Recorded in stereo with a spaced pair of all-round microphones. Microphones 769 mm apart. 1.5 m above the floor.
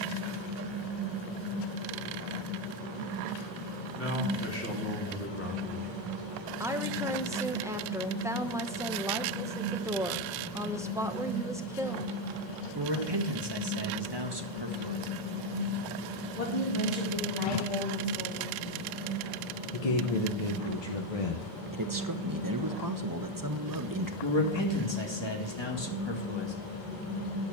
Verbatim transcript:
Now I shall no more ground you. I returned soon after and found my son lifeless at the door, on the spot where he was killed. For repentance, I said, is now superfluous. What do you mention to be hiding on the floor? He gave me the big picture of bread. It struck me that it was possible that some love interest. For repentance, I said, is now superfluous.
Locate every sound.
3.9 s a man speaking: 20° left (ahead or behind), 4.5 m
6.6 s a woman speaking: 5° right (ahead or behind), 1.0 m
12.8 s a man speaking: 30° right (ahead or behind), 1.5 m
16.4 s a woman speaking: 55° left (ahead or behind), 2.5 m
19.7 s a man speaking: 50° left (ahead or behind), 1.2 m
21.7 s a man speaking: 25° right (ahead or behind), 0.9 m
24.2 s a man speaking: 35° left (ahead or behind), 2.5 m